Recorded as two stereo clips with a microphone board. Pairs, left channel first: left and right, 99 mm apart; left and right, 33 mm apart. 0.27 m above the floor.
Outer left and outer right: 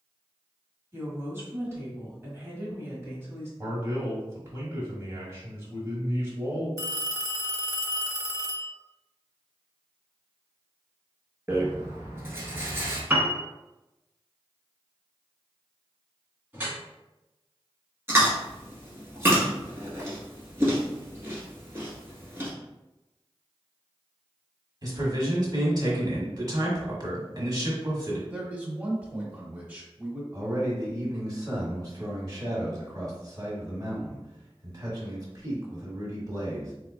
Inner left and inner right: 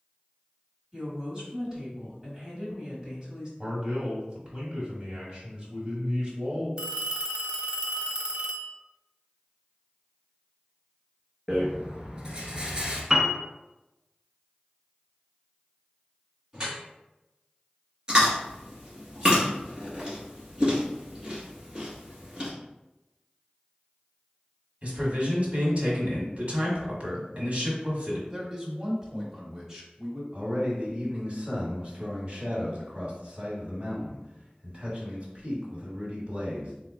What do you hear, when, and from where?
0.9 s a woman speaking: 25° right (ahead or behind), 1.8 m
3.6 s a man speaking: 30° right (ahead or behind), 1.9 m
6.8 s a phone ringing: 35° right (ahead or behind), 0.6 m
11.5 s a rattle: 25° right (ahead or behind), 1.0 m
13.1 s a piano: 20° right (ahead or behind), 0.7 m
16.5 s dripping: 20° right (ahead or behind), 2.0 m
18.1 s chewing: 25° right (ahead or behind), 1.5 m
24.8 s a man speaking: 45° right (ahead or behind), 1.5 m
28.3 s a man speaking: 20° right (ahead or behind), 0.9 m
30.3 s a man speaking: 40° right (ahead or behind), 1.5 m